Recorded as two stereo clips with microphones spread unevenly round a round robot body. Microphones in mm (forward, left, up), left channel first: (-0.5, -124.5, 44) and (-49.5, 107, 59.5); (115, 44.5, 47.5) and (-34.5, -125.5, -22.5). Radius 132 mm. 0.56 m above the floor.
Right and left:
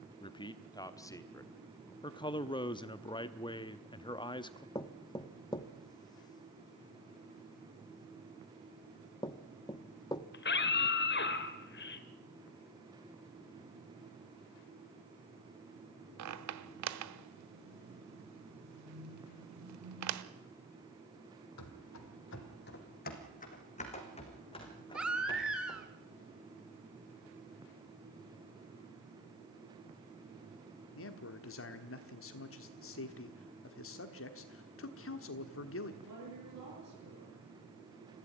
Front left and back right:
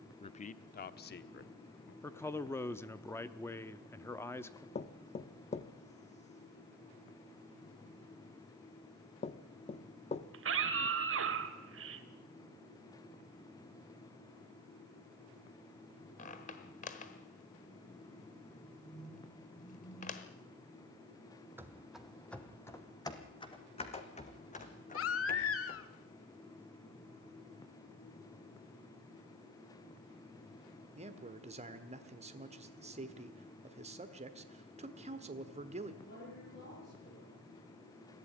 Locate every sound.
0.2 s a man speaking: 30° right, 0.8 m; by 1.9 s straight ahead, 2.0 m
2.0 s a man speaking: 60° right, 0.7 m
4.8 s knocking: 20° right, 0.9 m
10.3 s a scream: 120° right, 2 m
16.2 s a squeak: 115° left, 1.1 m
21.6 s running footsteps: 45° right, 1.7 m; by 25.8 s straight ahead, 3.5 m
24.9 s a baby crying: 15° left, 1.6 m
30.9 s a man speaking: 85° right, 1.4 m
36.0 s a woman speaking: 105° left, 8.5 m